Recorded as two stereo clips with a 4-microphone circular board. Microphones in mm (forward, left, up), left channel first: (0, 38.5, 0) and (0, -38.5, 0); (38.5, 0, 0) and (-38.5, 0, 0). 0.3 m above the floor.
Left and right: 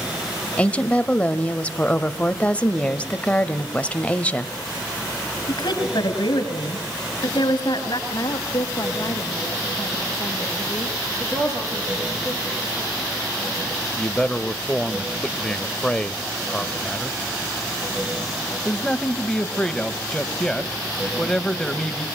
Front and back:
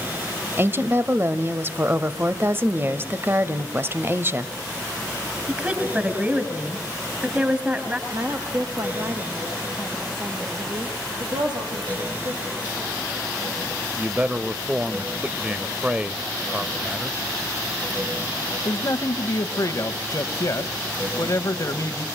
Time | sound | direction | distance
0.6 | a woman speaking | 150° left | 1.3 m
5.5 | a woman speaking | 110° left | 4.5 m
8.1 | a woman speaking | 135° left | 6 m
11.2 | a woman speaking | 170° right | 9.5 m
14.0 | a man speaking | 145° left | 0.9 m
18.6 | a man speaking | 10° left | 1.4 m